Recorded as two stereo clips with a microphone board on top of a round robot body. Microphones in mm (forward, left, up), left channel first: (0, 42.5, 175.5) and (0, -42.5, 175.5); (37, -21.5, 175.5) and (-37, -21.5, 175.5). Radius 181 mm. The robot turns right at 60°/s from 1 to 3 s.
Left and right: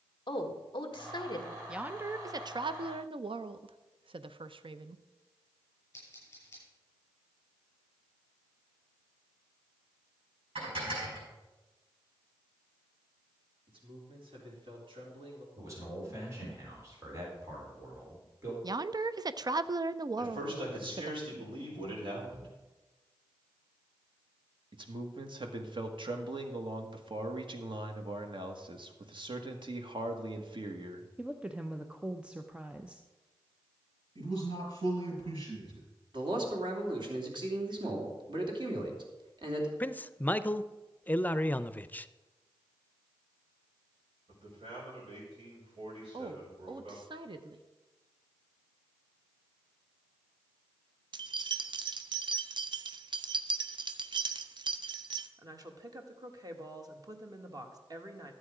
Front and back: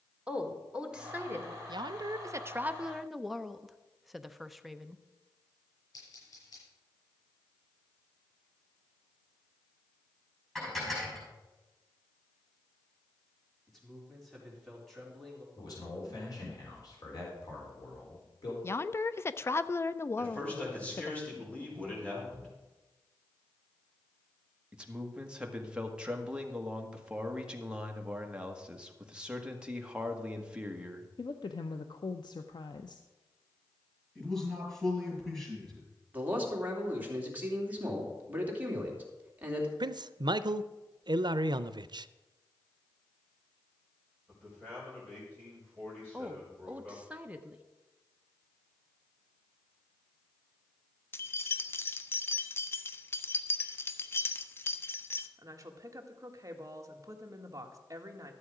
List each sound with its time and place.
0.3 s a woman speaking: 105° left, 1.6 m; by 1.6 s 140° left, 1.6 m
1.7 s a woman speaking: 170° right, 0.7 m; by 5.0 s 90° right, 0.7 m
5.9 s scissors: 30° left, 7 m
10.6 s dishes clattering: 85° right, 5.5 m
13.7 s a man speaking: 85° right, 4 m
15.6 s a man speaking: 35° right, 4 m
18.6 s a woman speaking: 55° right, 0.5 m
20.2 s a man speaking: 70° right, 4 m
24.7 s a man speaking: 105° right, 1.6 m
31.2 s a woman speaking: 10° right, 0.7 m
34.1 s a man speaking: 85° right, 7 m
36.1 s a man speaking: 115° right, 2.5 m
39.8 s a man speaking: 160° left, 0.5 m
44.3 s a man speaking: 75° right, 5 m
46.1 s a woman speaking: 105° right, 0.9 m
51.1 s keys jangling: 60° right, 0.8 m
55.4 s a woman speaking: 135° right, 1.5 m